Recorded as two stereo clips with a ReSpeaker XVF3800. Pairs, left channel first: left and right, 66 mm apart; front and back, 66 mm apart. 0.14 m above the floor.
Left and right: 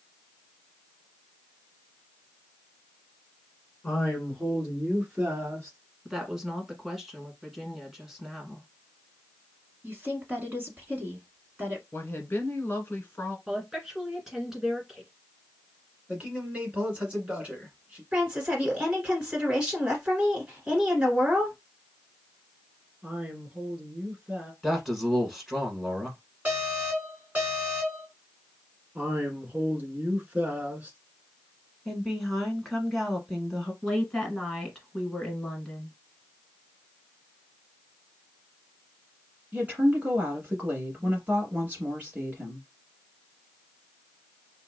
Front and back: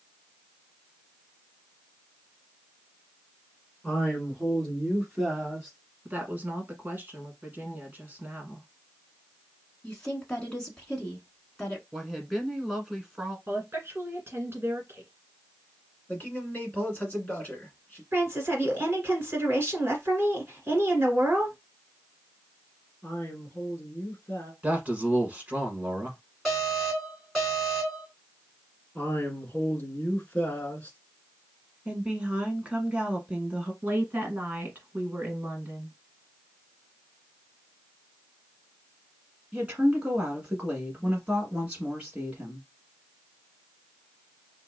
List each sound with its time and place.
3.8 s a man speaking: 45° left, 1.5 m; by 5.8 s 100° right, 1.7 m
6.0 s a woman speaking: 170° right, 1.2 m
9.8 s a woman speaking: 70° right, 1.2 m
11.9 s a woman speaking: 100° left, 1.4 m
13.5 s a woman speaking: 165° right, 1.9 m
16.1 s a man speaking: 40° right, 1.6 m
18.1 s a woman speaking: 150° right, 1.7 m
23.0 s a man speaking: 30° right, 1.5 m
24.6 s a man speaking: 175° right, 1.0 m
26.4 s an alarm: 80° right, 2.5 m
28.9 s a man speaking: 45° right, 1.3 m
31.9 s a woman speaking: straight behind, 1.0 m
33.8 s a woman speaking: 170° left, 1.2 m
39.5 s a woman speaking: 125° right, 1.3 m